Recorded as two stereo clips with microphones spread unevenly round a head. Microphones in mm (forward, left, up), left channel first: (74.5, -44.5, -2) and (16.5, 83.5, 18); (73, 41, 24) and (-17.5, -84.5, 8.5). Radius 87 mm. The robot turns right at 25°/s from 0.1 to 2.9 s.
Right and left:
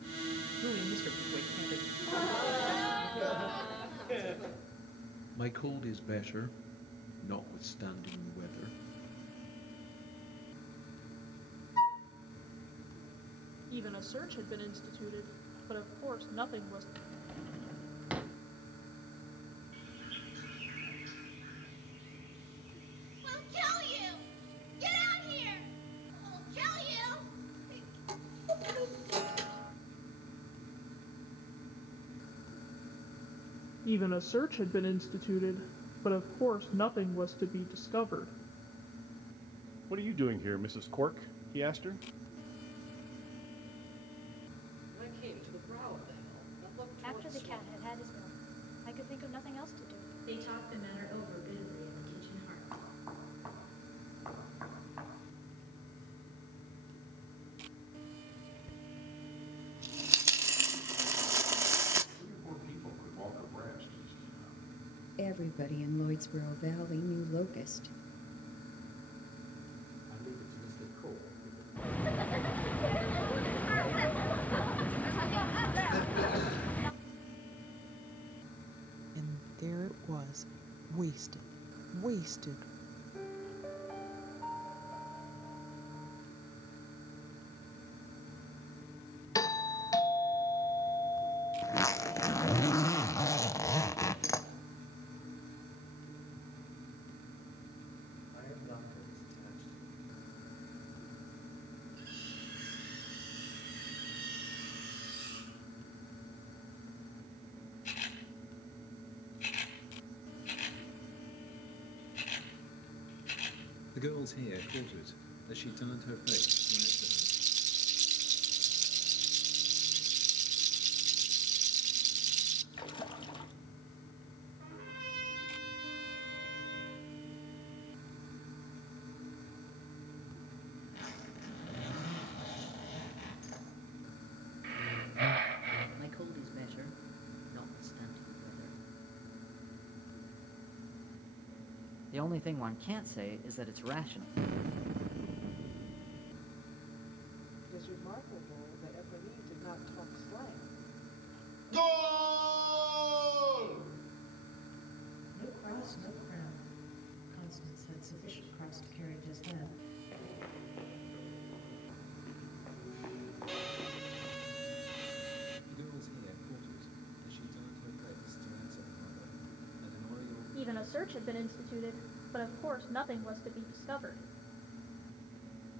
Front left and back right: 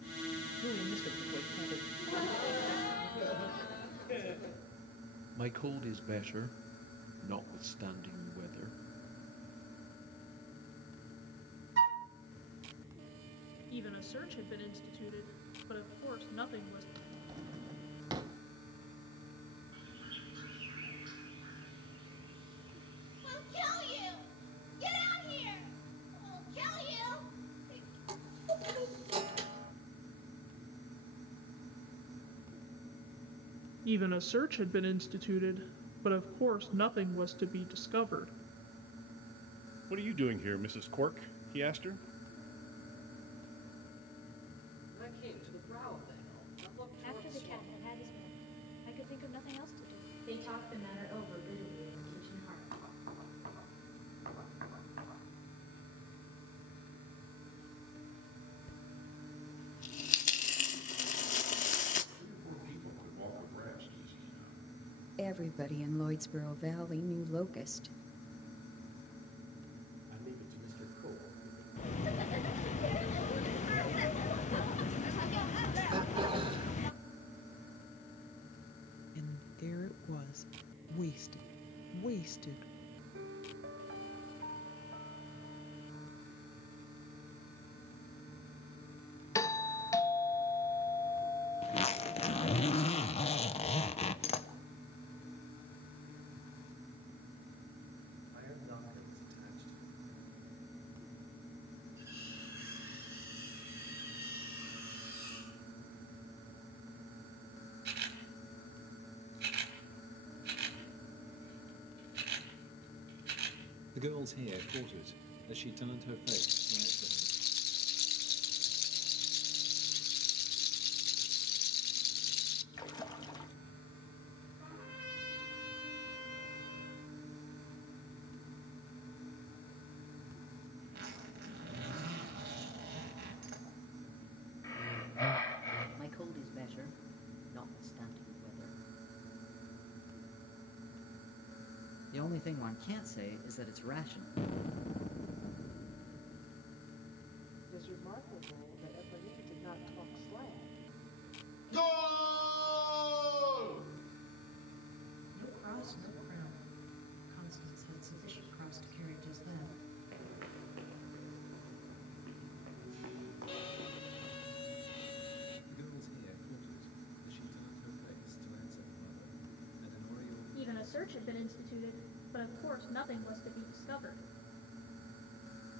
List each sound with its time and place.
0.6 s a man speaking: 95° left, 2.5 m; by 1.9 s 130° left, 2.5 m
2.0 s laughter: straight ahead, 1.5 m; by 4.6 s 25° left, 1.5 m
5.3 s a man speaking: 95° right, 1.6 m
11.8 s a flute: 135° right, 0.6 m
13.7 s a woman speaking: 55° left, 1.9 m
16.9 s a drawer: 175° left, 0.6 m
19.7 s a bird: 165° left, 5 m
23.2 s a shout: 115° left, 3.5 m
28.1 s a chime: 175° left, 1.6 m
33.9 s a woman speaking: 140° right, 0.5 m
39.9 s a man speaking: 175° right, 0.6 m
44.9 s a man speaking: 90° left, 6 m
47.0 s a woman speaking: 15° left, 4.5 m
50.3 s a woman speaking: 155° left, 7 m
52.7 s knocking: 165° right, 8 m
58.7 s a dropped coin: 55° left, 1.4 m
62.1 s a man speaking: 165° right, 9.5 m
65.2 s a woman speaking: 35° right, 1.4 m
70.1 s a man speaking: 170° right, 4 m
71.8 s laughter: 10° left, 0.6 m
75.9 s throat clearing: 70° right, 3.5 m
79.2 s a woman speaking: 60° left, 0.5 m
83.1 s a piano: 155° right, 1.2 m
89.3 s a doorbell: 15° right, 0.7 m
91.6 s a zipper: 5° left, 1.2 m
98.3 s a man speaking: 120° right, 7 m
102.0 s cutlery clinking: 160° left, 10 m
107.8 s a camera shutter: 115° right, 3 m
114.0 s a man speaking: 80° right, 2 m
116.3 s a rattle: 80° left, 0.6 m
122.7 s a splash: 10° right, 1.6 m
124.6 s a trumpet: 150° left, 9 m
130.8 s a zipper: 120° right, 7 m
134.6 s breathing: 125° left, 3 m
136.0 s a man speaking: 140° left, 2.5 m
142.1 s a man speaking: 35° left, 1.0 m
144.4 s an explosion: 110° left, 0.6 m
147.7 s a woman speaking: 5° right, 4.5 m
151.7 s a shout: 95° left, 5.5 m
155.3 s a woman speaking: 115° right, 9 m
160.1 s footsteps: 140° right, 8 m; by 164.4 s 165° right, 4.5 m
163.5 s a violin: 35° left, 1.3 m
165.7 s a man speaking: 60° left, 3.5 m
170.5 s a woman speaking: 35° left, 1.4 m